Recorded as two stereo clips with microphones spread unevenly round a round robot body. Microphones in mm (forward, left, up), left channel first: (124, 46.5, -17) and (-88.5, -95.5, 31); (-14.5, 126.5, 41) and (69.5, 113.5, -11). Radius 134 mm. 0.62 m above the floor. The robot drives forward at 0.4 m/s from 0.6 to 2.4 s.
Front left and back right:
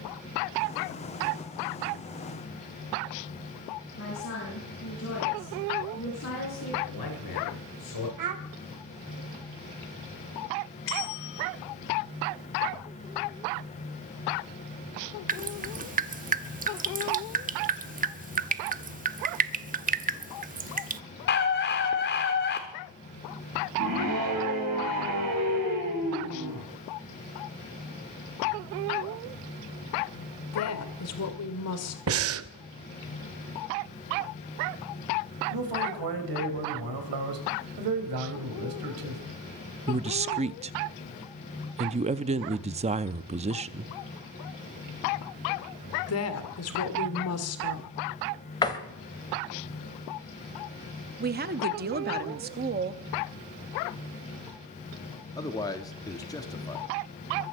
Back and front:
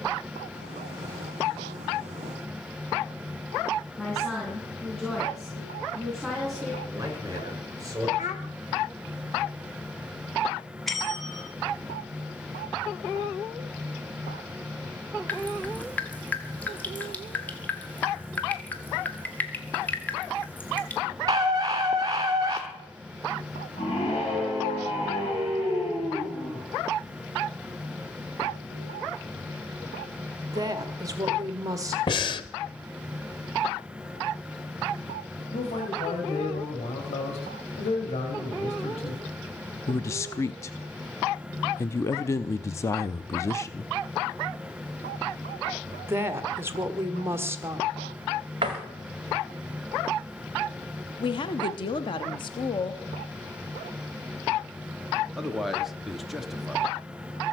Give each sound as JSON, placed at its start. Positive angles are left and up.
{"t": 4.0, "sound": "a woman speaking", "azimuth_deg": 80, "distance_m": 5.5}
{"t": 6.8, "sound": "a man speaking", "azimuth_deg": 45, "distance_m": 8.0}
{"t": 8.2, "sound": "a child speaking", "azimuth_deg": -175, "distance_m": 1.0}
{"t": 10.9, "sound": "a bell", "azimuth_deg": 65, "distance_m": 3.0}
{"t": 15.3, "sound": "dripping", "azimuth_deg": -85, "distance_m": 1.0}
{"t": 21.3, "sound": "a scream", "azimuth_deg": -10, "distance_m": 1.4}
{"t": 23.8, "sound": "a scream", "azimuth_deg": -125, "distance_m": 5.0}
{"t": 30.5, "sound": "a woman speaking", "azimuth_deg": 15, "distance_m": 1.9}
{"t": 32.1, "sound": "breathing", "azimuth_deg": 175, "distance_m": 0.7}
{"t": 35.5, "sound": "a man speaking", "azimuth_deg": -150, "distance_m": 4.0}
{"t": 39.9, "sound": "a man speaking", "azimuth_deg": -85, "distance_m": 0.5}
{"t": 46.1, "sound": "a woman speaking", "azimuth_deg": 25, "distance_m": 2.0}
{"t": 48.6, "sound": "a door slam", "azimuth_deg": -40, "distance_m": 2.0}
{"t": 51.2, "sound": "a woman speaking", "azimuth_deg": -140, "distance_m": 0.9}
{"t": 55.4, "sound": "a man speaking", "azimuth_deg": -15, "distance_m": 1.3}